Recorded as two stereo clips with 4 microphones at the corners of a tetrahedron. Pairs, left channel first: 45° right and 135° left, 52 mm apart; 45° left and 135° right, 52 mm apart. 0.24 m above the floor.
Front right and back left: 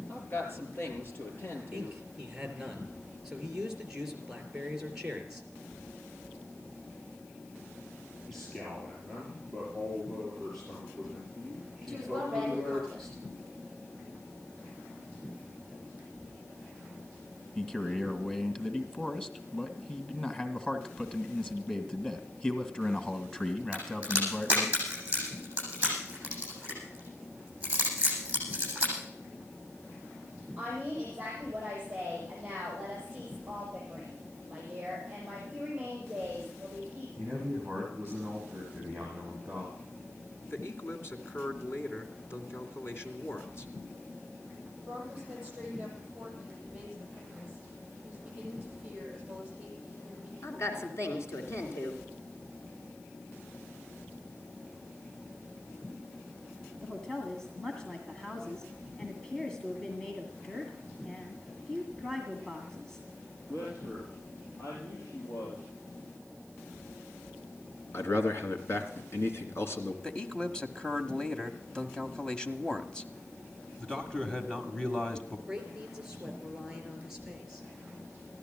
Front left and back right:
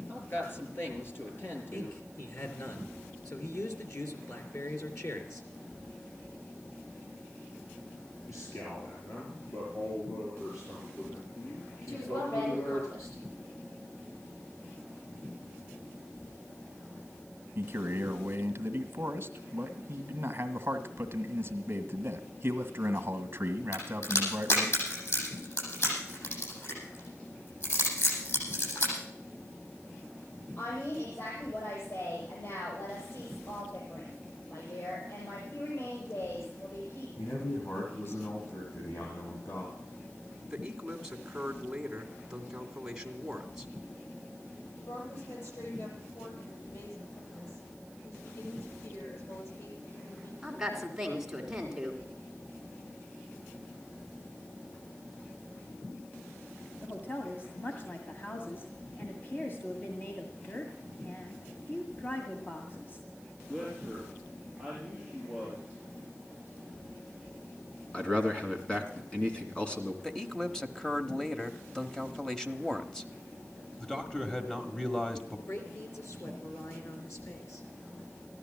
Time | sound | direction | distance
0.1 | a woman speaking | 5° left | 5 m
1.7 | a man speaking | 55° left | 3.5 m
8.3 | a man speaking | 35° left | 5.5 m
11.9 | a woman speaking | 40° left | 8 m
17.6 | a man speaking | 110° right | 1.7 m
23.7 | a crack | 70° left | 8 m
30.6 | a woman speaking | 60° left | 7.5 m
37.2 | a man speaking | 70° left | 8 m
40.5 | a man speaking | 60° right | 2.5 m
44.8 | a woman speaking | 65° left | 7 m
50.4 | a woman speaking | 55° right | 2.5 m
56.8 | a woman speaking | 25° left | 2.0 m
63.5 | a man speaking | 20° right | 5 m
67.9 | a man speaking | 25° right | 2.5 m
70.0 | a man speaking | 10° right | 0.9 m
73.8 | a man speaking | 5° right | 1.5 m
75.5 | a woman speaking | 55° left | 3 m